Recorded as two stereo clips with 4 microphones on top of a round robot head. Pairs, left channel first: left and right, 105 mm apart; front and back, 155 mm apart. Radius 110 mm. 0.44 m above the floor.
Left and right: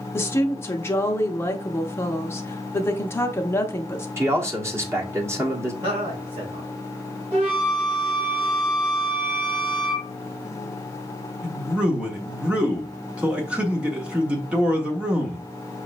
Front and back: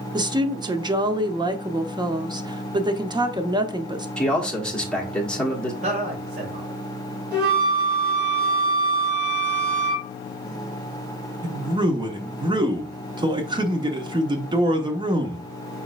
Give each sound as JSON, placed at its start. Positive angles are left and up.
{"t": 0.1, "sound": "a woman speaking", "azimuth_deg": 140, "distance_m": 0.8}
{"t": 4.2, "sound": "a man speaking", "azimuth_deg": -75, "distance_m": 1.4}
{"t": 5.8, "sound": "a man speaking", "azimuth_deg": -135, "distance_m": 2.5}
{"t": 7.3, "sound": "a flute", "azimuth_deg": -135, "distance_m": 3.0}
{"t": 11.4, "sound": "a man speaking", "azimuth_deg": -160, "distance_m": 1.0}